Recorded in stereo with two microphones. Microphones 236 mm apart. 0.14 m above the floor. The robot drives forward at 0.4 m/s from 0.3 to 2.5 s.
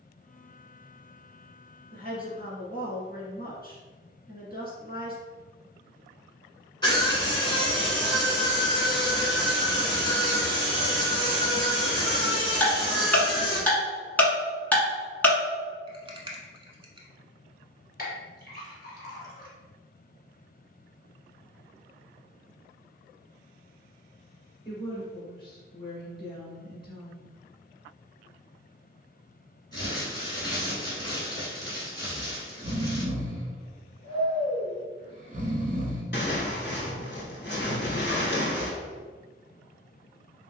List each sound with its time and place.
1.9 s a woman speaking: 40° left (ahead or behind), 1.4 m
6.8 s a scream: 20° left (ahead or behind), 1.6 m
12.6 s ticking: 5° left (ahead or behind), 1.3 m
15.9 s a rattle: 20° right (ahead or behind), 0.5 m
18.0 s a clink: 40° left (ahead or behind), 1.3 m
24.6 s a woman speaking: 20° left (ahead or behind), 1.7 m
29.7 s crumpling: 20° left (ahead or behind), 1.7 m
32.0 s snoring: 35° right (ahead or behind), 0.7 m
36.1 s tearing paper: 50° left (ahead or behind), 0.7 m